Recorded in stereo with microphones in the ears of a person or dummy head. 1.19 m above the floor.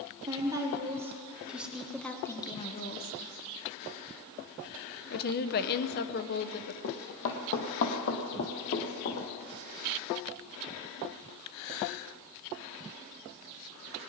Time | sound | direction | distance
0.3 | a woman speaking | 25° right (ahead or behind) | 2.5 m
5.1 | a woman speaking | 50° left (ahead or behind) | 0.7 m
6.8 | running footsteps | 60° left (ahead or behind) | 2.5 m